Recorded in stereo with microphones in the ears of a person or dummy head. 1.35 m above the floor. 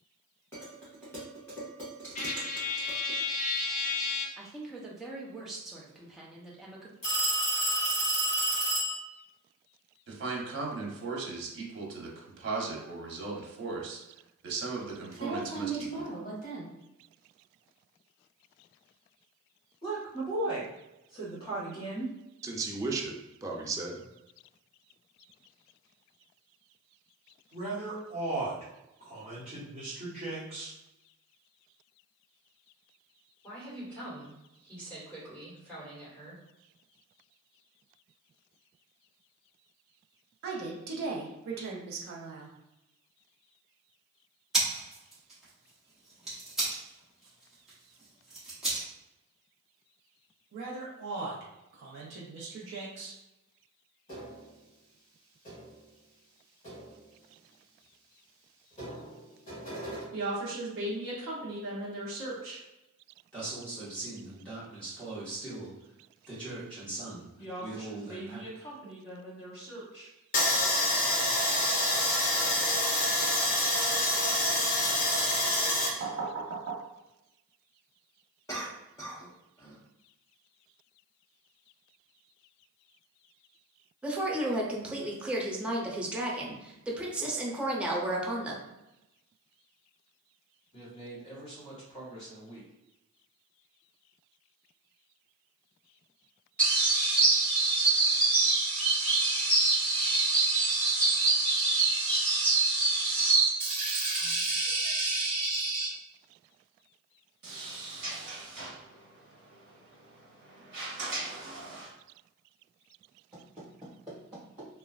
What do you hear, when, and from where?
0.5 s dishes clattering: 10° left (ahead or behind), 1.3 m
2.1 s a trumpet: 40° left (ahead or behind), 0.5 m
4.4 s a woman speaking: 5° right (ahead or behind), 0.6 m
7.0 s a phone ringing: 30° left (ahead or behind), 1.1 m
10.1 s a man speaking: 60° right (ahead or behind), 1.0 m
15.1 s a woman speaking: 45° left (ahead or behind), 1.2 m
19.8 s a woman speaking: 25° left (ahead or behind), 1.3 m
22.4 s a man speaking: 20° right (ahead or behind), 0.6 m
27.5 s a man speaking: 30° right (ahead or behind), 1.2 m
33.4 s a woman speaking: 5° left (ahead or behind), 1.9 m
40.4 s a woman speaking: 55° right (ahead or behind), 0.7 m
44.5 s scissors: 5° right (ahead or behind), 1.2 m
50.5 s a man speaking: 60° right (ahead or behind), 0.6 m
54.1 s tapping: 35° left (ahead or behind), 1.6 m
60.1 s a woman speaking: 65° right (ahead or behind), 0.8 m
63.3 s a man speaking: 5° left (ahead or behind), 1.5 m
67.4 s a woman speaking: 25° left (ahead or behind), 0.6 m
70.3 s sawing: 40° left (ahead or behind), 0.5 m
76.0 s knocking: 80° right, 1.4 m
78.5 s a cough: 15° left (ahead or behind), 0.8 m
84.0 s a woman speaking: 10° right (ahead or behind), 0.6 m
90.7 s a man speaking: 30° left (ahead or behind), 1.8 m
96.6 s a bird: 5° left (ahead or behind), 1.0 m
103.6 s a dropped coin: 35° right (ahead or behind), 0.8 m
107.4 s a sliding door: 55° right (ahead or behind), 1.8 m
113.3 s footsteps: centre (ahead or behind), 1.7 m; by 114.7 s 10° right (ahead or behind), 2 m